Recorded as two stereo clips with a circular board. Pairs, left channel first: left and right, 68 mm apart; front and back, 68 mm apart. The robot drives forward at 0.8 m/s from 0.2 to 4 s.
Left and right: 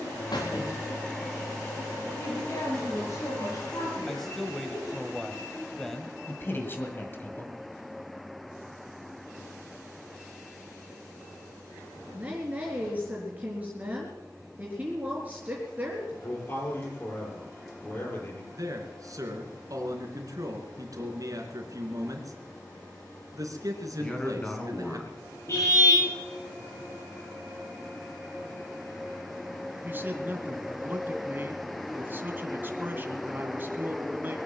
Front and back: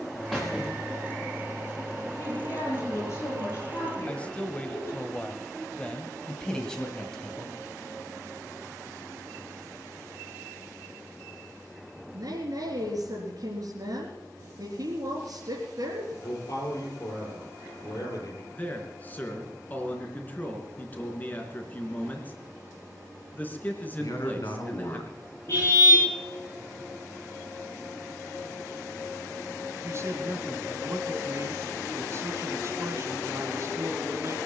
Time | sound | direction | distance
0.3 | a squeak | 85° left | 5 m
2.2 | a woman speaking | 40° left | 7 m
4.1 | a man speaking | 15° left | 1.1 m
6.3 | a man speaking | 70° left | 1.9 m
12.1 | a woman speaking | 160° right | 4 m
16.2 | a man speaking | 35° left | 6.5 m
18.5 | a man speaking | 60° right | 3 m
24.0 | a man speaking | 15° left | 3 m
25.5 | a car horn | 50° left | 9.5 m
29.8 | a man speaking | 145° right | 2 m